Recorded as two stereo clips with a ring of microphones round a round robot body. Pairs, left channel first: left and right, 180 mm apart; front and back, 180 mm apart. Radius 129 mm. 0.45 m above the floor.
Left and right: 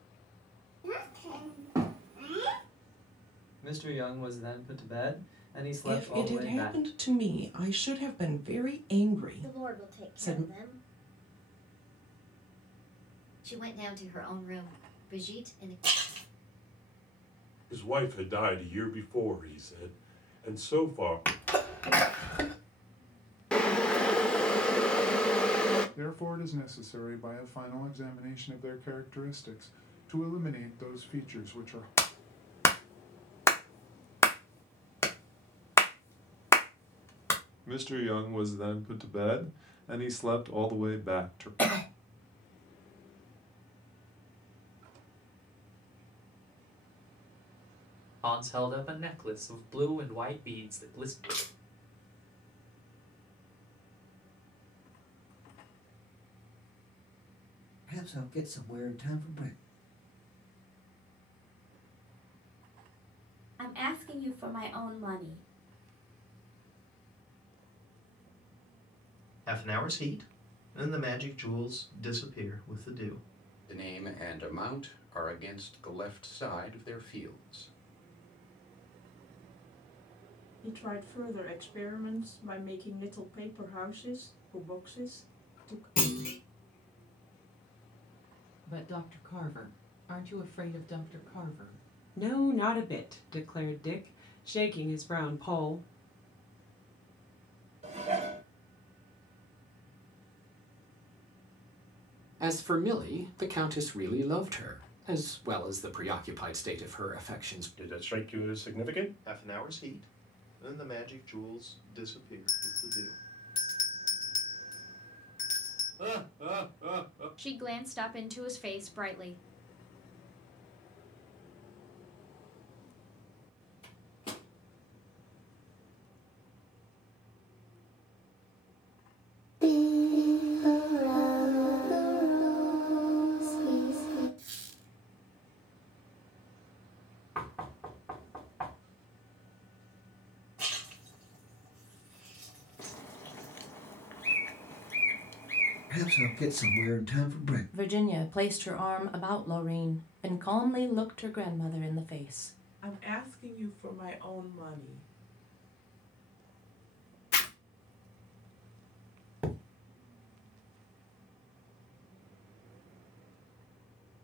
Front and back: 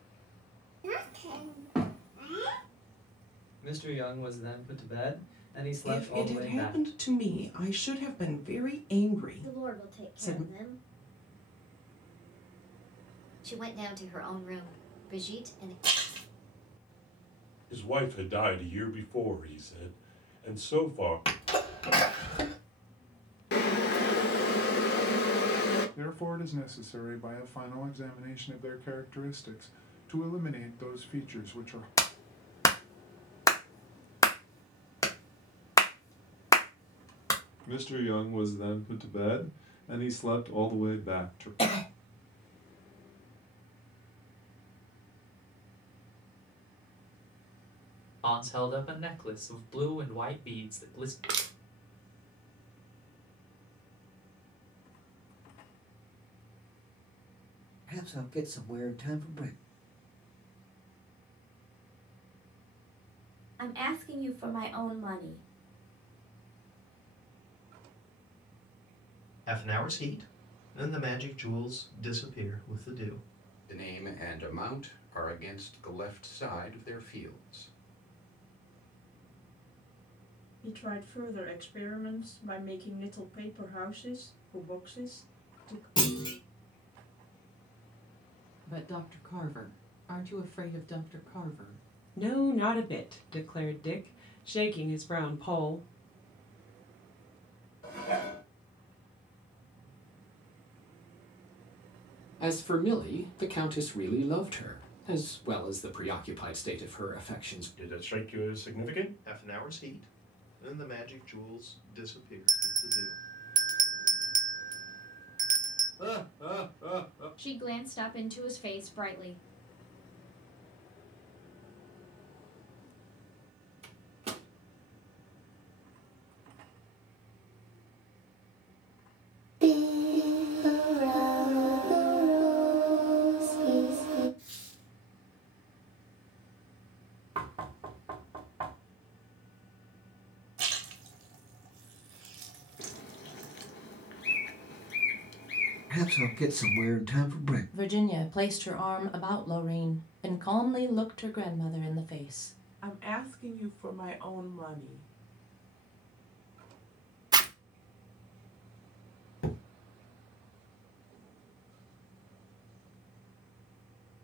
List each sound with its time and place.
0.8 s a child speaking: 150° left, 0.7 m; by 2.6 s 50° right, 0.8 m
3.6 s a man speaking: 20° left, 1.7 m
5.8 s a woman speaking: 40° right, 1.3 m
9.4 s a woman speaking: 40° right, 0.8 m
13.4 s a woman speaking: 90° left, 1.6 m
15.8 s a splash: 135° right, 0.7 m
17.7 s a man speaking: 25° left, 1.5 m
21.2 s a sneeze: 20° left, 0.9 m
23.5 s boiling: 5° left, 0.5 m
26.0 s a man speaking: 50° left, 0.8 m
32.0 s a clap: 40° left, 0.7 m
37.7 s a man speaking: straight ahead, 0.8 m
41.6 s a cough: 15° left, 1.1 m
48.2 s a man speaking: 25° right, 1.5 m
51.2 s crushing: 175° left, 0.7 m
57.9 s a man speaking: 70° left, 1.6 m
63.6 s a woman speaking: 155° right, 1.4 m
69.5 s a man speaking: 25° left, 2 m
73.7 s a man speaking: 30° left, 1.6 m
80.6 s a woman speaking: 30° left, 2 m
86.0 s a clunk: 60° left, 1.3 m
88.7 s a woman speaking: 70° left, 1.1 m
92.2 s a woman speaking: 40° left, 0.8 m
97.8 s dishes clattering: 40° right, 1.1 m
102.4 s a man speaking: 35° right, 0.9 m
107.8 s a man speaking: 25° left, 1.5 m
109.2 s a man speaking: 25° left, 1.4 m
112.5 s a bell: 135° left, 0.8 m
116.0 s laughter: 65° right, 0.9 m
117.4 s a woman speaking: 5° right, 0.8 m
123.8 s a microwave: 140° left, 0.8 m
129.6 s singing: 160° left, 0.8 m
134.4 s a squeak: 70° right, 0.8 m
137.3 s knocking: 175° left, 0.7 m
140.6 s a splash: 175° right, 0.8 m
142.8 s a bird: 15° left, 0.5 m
145.9 s a man speaking: 85° left, 2 m
147.7 s a woman speaking: 30° left, 0.8 m
152.8 s a woman speaking: 80° left, 2.0 m
157.3 s a zipper: 110° left, 0.5 m
159.4 s a thud: 10° right, 0.9 m